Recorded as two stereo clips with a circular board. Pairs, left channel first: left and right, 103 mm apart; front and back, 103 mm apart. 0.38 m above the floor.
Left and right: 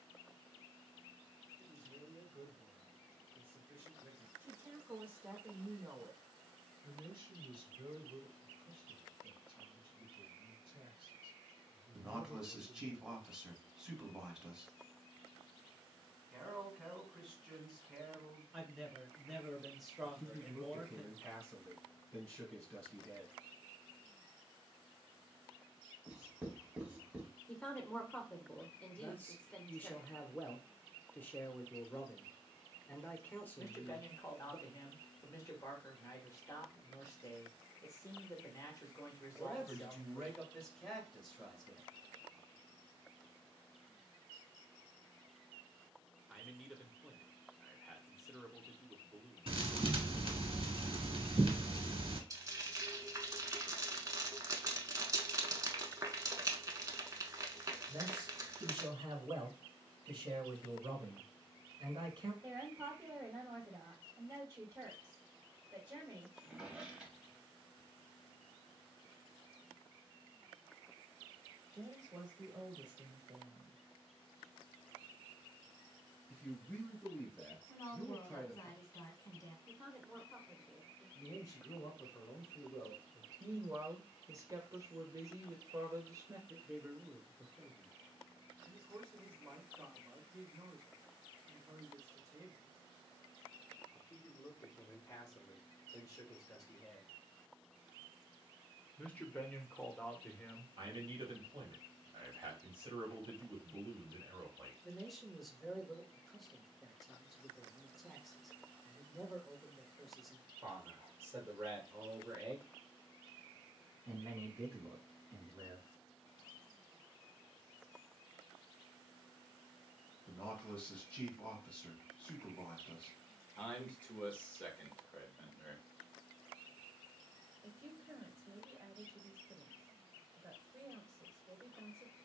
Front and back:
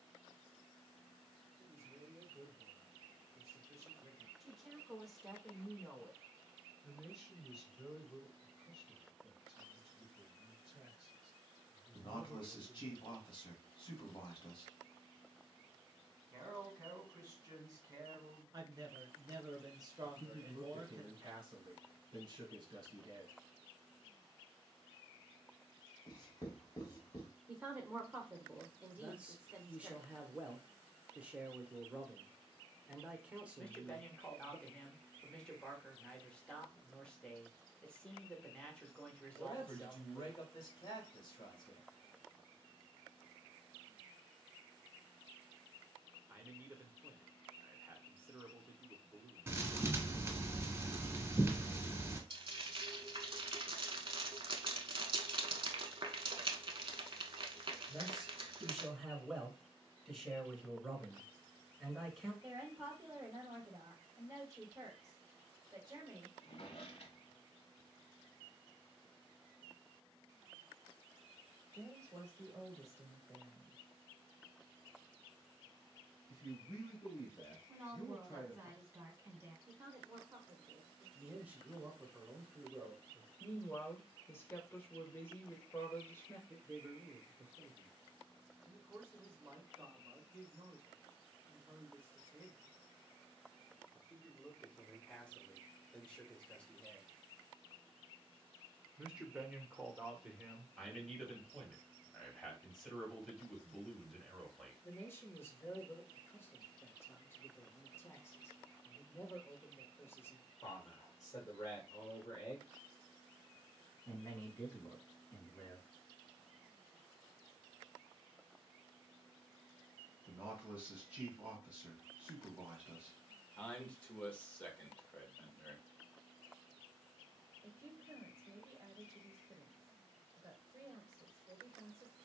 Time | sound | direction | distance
1.6 | a man speaking | 145° right | 1.6 m
4.4 | a woman speaking | 90° right | 0.8 m
6.8 | a man speaking | 95° right | 2.0 m
11.9 | a man speaking | 10° right | 1.5 m
16.3 | a man speaking | 170° right | 1.6 m
18.5 | a man speaking | straight behind | 1.1 m
20.0 | a man speaking | 170° left | 1.2 m
26.1 | writing | 10° right | 1.7 m
27.5 | a woman speaking | 140° left | 0.9 m
29.0 | a man speaking | 125° left | 0.8 m
33.6 | a man speaking | 70° left | 1.1 m
39.4 | a man speaking | 5° left | 1.6 m
46.3 | a man speaking | 175° right | 0.9 m
49.5 | a thud | 115° right | 1.4 m
52.3 | frying | 145° right | 0.7 m
57.9 | a man speaking | 90° right | 1.9 m
62.4 | a woman speaking | 135° right | 1.3 m
66.4 | a drawer | 10° right | 0.9 m
71.7 | a woman speaking | 130° right | 1.5 m
76.3 | a man speaking | 25° left | 1.2 m
77.7 | a woman speaking | 130° left | 1.1 m
79.7 | a woman speaking | 170° right | 0.8 m
81.2 | a man speaking | 115° left | 1.1 m
83.4 | a woman speaking | 55° right | 1.1 m
86.5 | a man speaking | 165° right | 0.8 m
88.6 | a man speaking | 130° right | 1.2 m
93.9 | a man speaking | 70° left | 1.0 m
99.0 | a man speaking | 120° left | 0.8 m
100.8 | a man speaking | 90° right | 1.8 m
104.8 | a man speaking | straight ahead | 0.8 m
110.6 | a man speaking | 30° right | 1.3 m
114.0 | a man speaking | 50° right | 1.6 m
120.3 | a man speaking | 135° left | 1.4 m
123.6 | a man speaking | 50° left | 1.0 m
127.6 | a woman speaking | 135° right | 1.6 m